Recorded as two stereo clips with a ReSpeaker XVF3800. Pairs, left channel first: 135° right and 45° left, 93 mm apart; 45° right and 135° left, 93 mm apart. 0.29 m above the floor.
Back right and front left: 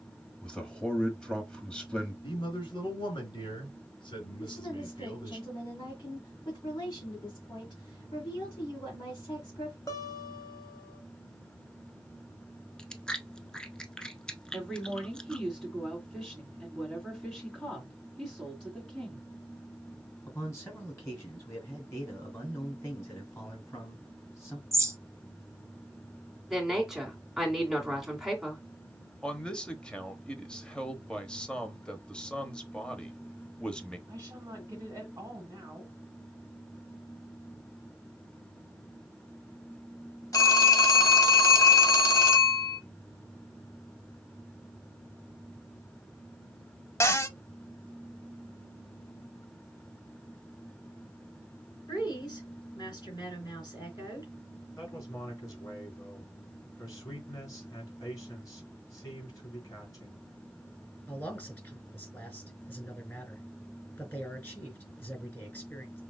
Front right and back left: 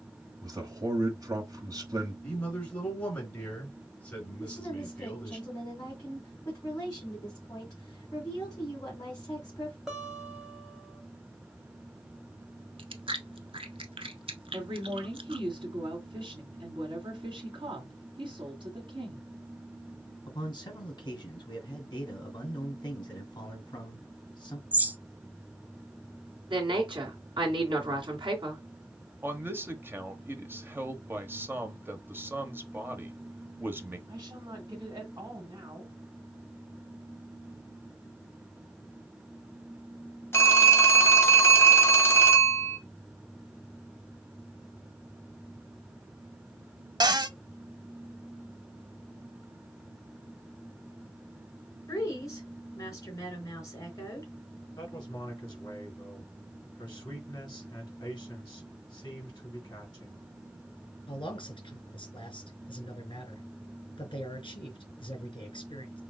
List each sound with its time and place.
0.4 s a man speaking: 145° left, 1.5 m
2.2 s a man speaking: 110° right, 2.5 m
4.4 s a woman speaking: 90° right, 2.5 m
9.9 s a guitar: 145° right, 1.7 m
12.8 s chewing: 145° left, 0.7 m
14.5 s a woman speaking: 135° left, 2 m
20.3 s a man speaking: 75° right, 3 m
24.7 s a bird: 75° left, 0.6 m
26.5 s a woman speaking: 130° left, 2 m
29.2 s a man speaking: 155° left, 0.9 m
34.1 s a woman speaking: 100° left, 2 m
40.3 s a phone ringing: 100° right, 1.2 m
47.0 s a cupboard door: 165° left, 0.6 m
51.9 s a woman speaking: 95° right, 3 m
54.8 s a man speaking: 85° right, 3.5 m
61.1 s a man speaking: 70° right, 4 m